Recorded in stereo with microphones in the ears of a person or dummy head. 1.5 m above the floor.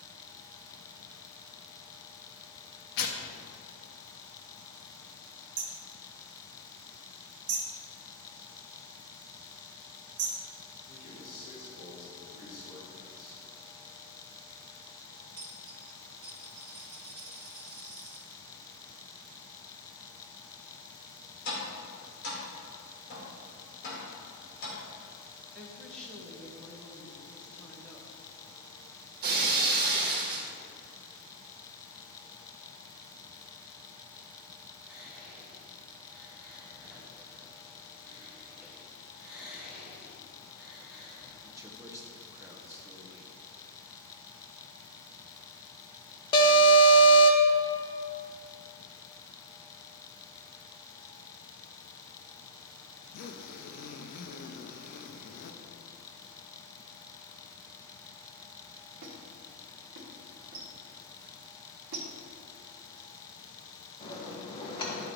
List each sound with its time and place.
3.0 s tearing paper: 60° left (ahead or behind), 0.8 m
5.6 s hammering: 50° right (ahead or behind), 1.2 m
10.9 s a man speaking: 60° left (ahead or behind), 2.5 m
15.4 s a dropped coin: 20° right (ahead or behind), 1.8 m
21.4 s tapping: 60° left (ahead or behind), 2.5 m
25.6 s a woman speaking: 5° left (ahead or behind), 1.2 m
29.2 s breaking glass: 55° right (ahead or behind), 1.1 m
34.9 s whispering: 5° left (ahead or behind), 3 m
41.4 s a man speaking: 10° right (ahead or behind), 0.9 m
46.3 s an alarm: 30° left (ahead or behind), 0.7 m
53.0 s a zipper: 55° left (ahead or behind), 0.6 m
59.0 s a squeak: 60° right (ahead or behind), 1.4 m
64.0 s a bell: 30° left (ahead or behind), 1.3 m